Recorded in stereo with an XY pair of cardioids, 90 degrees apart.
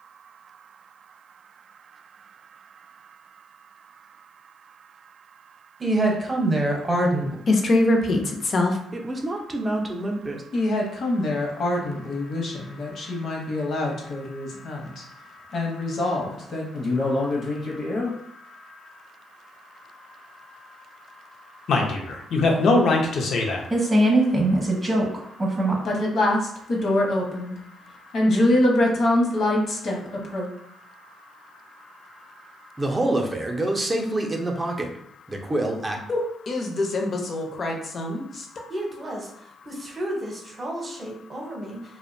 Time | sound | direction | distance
5.8 | a woman speaking | 25° right | 0.8 m
7.5 | a woman speaking | 50° left | 0.5 m
8.9 | a woman speaking | 25° right | 0.5 m
10.5 | a woman speaking | 60° left | 0.8 m
16.7 | a man speaking | 60° left | 0.8 m
21.7 | a man speaking | 70° left | 0.5 m
23.7 | a woman speaking | 20° right | 0.9 m
25.9 | a woman speaking | 65° left | 0.8 m
32.8 | a man speaking | 20° right | 0.5 m
36.1 | a woman speaking | 50° left | 0.6 m
38.7 | a woman speaking | 35° right | 0.8 m